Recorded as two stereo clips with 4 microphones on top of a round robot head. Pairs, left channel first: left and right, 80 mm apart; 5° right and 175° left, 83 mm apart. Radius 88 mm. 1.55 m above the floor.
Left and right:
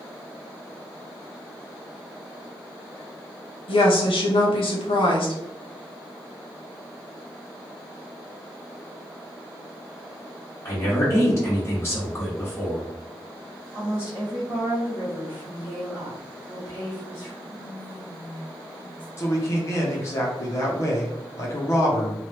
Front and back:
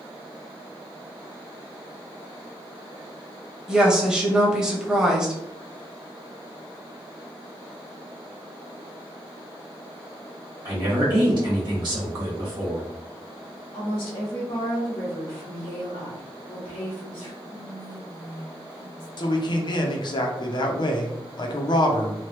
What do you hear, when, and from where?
3.7 s a woman speaking: 95° left, 1.0 m
10.7 s a woman speaking: 140° left, 1.4 m
13.7 s a woman speaking: 25° right, 1.2 m
17.4 s whispering: 55° right, 1.5 m
19.2 s a man speaking: 30° left, 0.7 m